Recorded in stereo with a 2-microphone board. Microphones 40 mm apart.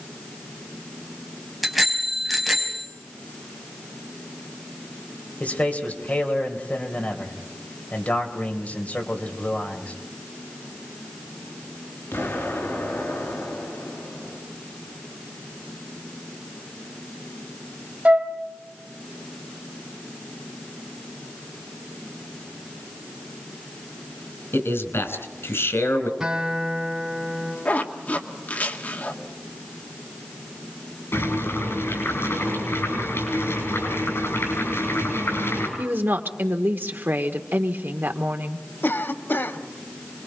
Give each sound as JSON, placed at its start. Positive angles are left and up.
{"t": 1.6, "sound": "a bicycle bell", "side_deg": 0, "distance_m": 3.5}
{"t": 5.4, "sound": "a man speaking", "side_deg": 40, "distance_m": 3.5}
{"t": 12.1, "sound": "an explosion", "side_deg": 70, "distance_m": 4.5}
{"t": 18.1, "sound": "a flute", "side_deg": -35, "distance_m": 2.5}
{"t": 24.5, "sound": "a man speaking", "side_deg": 80, "distance_m": 3.5}
{"t": 26.2, "sound": "a guitar", "side_deg": -10, "distance_m": 5.0}
{"t": 27.6, "sound": "a zipper", "side_deg": 45, "distance_m": 1.9}
{"t": 31.1, "sound": "boiling", "side_deg": 85, "distance_m": 9.0}
{"t": 35.8, "sound": "a woman speaking", "side_deg": -60, "distance_m": 1.8}
{"t": 38.8, "sound": "a cough", "side_deg": 65, "distance_m": 1.7}